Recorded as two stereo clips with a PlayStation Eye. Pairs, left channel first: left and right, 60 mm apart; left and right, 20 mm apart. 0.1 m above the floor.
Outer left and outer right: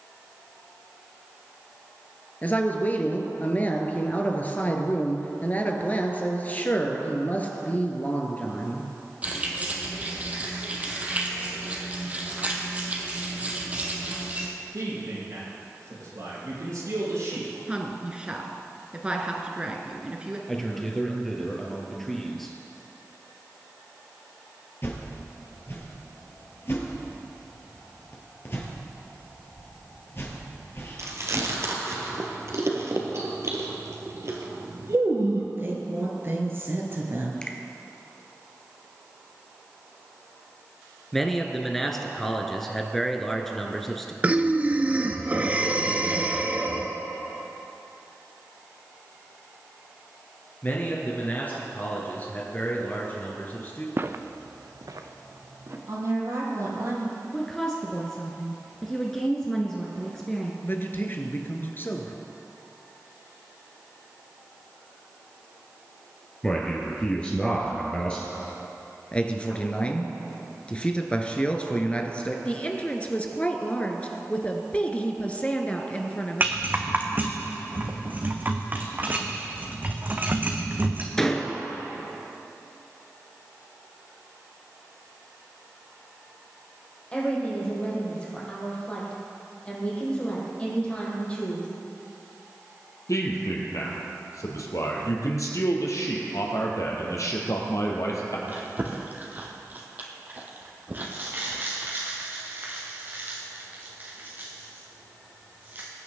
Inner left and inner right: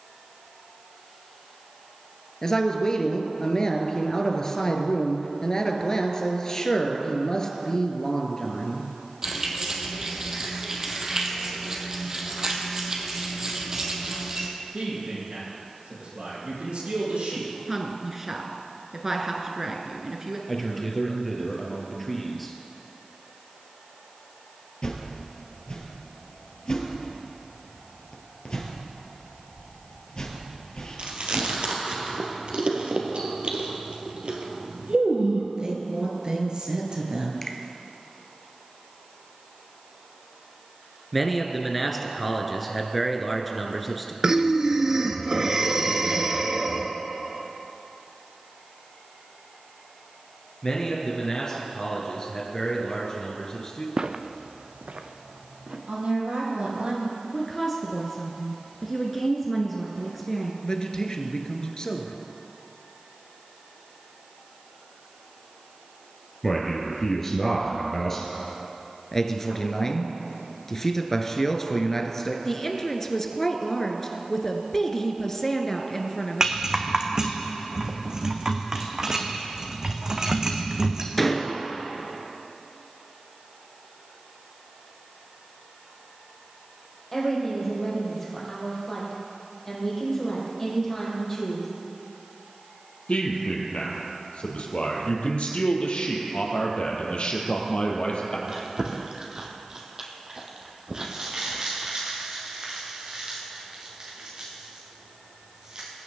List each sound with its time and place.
2.4 s a man speaking: 30° left (ahead or behind), 1.5 m
9.2 s keys jangling: 25° right (ahead or behind), 1.9 m
14.7 s a man speaking: 70° right (ahead or behind), 4.5 m
17.7 s a woman speaking: 20° right (ahead or behind), 1.3 m
20.5 s a man speaking: 5° left (ahead or behind), 2 m
24.8 s a whoosh: 40° left (ahead or behind), 2.5 m
31.0 s chewing: 55° right (ahead or behind), 1.9 m
35.6 s a woman speaking: 40° right (ahead or behind), 2 m
37.4 s a finger snap: 15° left (ahead or behind), 1.3 m
41.1 s a man speaking: 5° left (ahead or behind), 1.2 m
44.2 s breathing: 25° right (ahead or behind), 0.7 m
50.6 s a man speaking: 30° left (ahead or behind), 1.9 m
54.0 s footsteps: 35° right (ahead or behind), 0.8 m; by 55.8 s 50° right (ahead or behind), 2 m
55.9 s a woman speaking: 65° right (ahead or behind), 4 m
57.2 s a woman speaking: 10° left (ahead or behind), 1.3 m
60.6 s a man speaking: 35° left (ahead or behind), 1.3 m
66.4 s a man speaking: 20° left (ahead or behind), 1.5 m
69.1 s a man speaking: 20° left (ahead or behind), 1.2 m
72.5 s a woman speaking: 20° left (ahead or behind), 1.2 m
76.4 s a rattle: 30° right (ahead or behind), 1.3 m
81.2 s a door slam: 5° left (ahead or behind), 0.9 m
87.1 s a woman speaking: 20° left (ahead or behind), 4 m
93.1 s a man speaking: 65° left (ahead or behind), 2.5 m
98.5 s chewing: 30° right (ahead or behind), 1.7 m
100.9 s crumpling: 35° right (ahead or behind), 4 m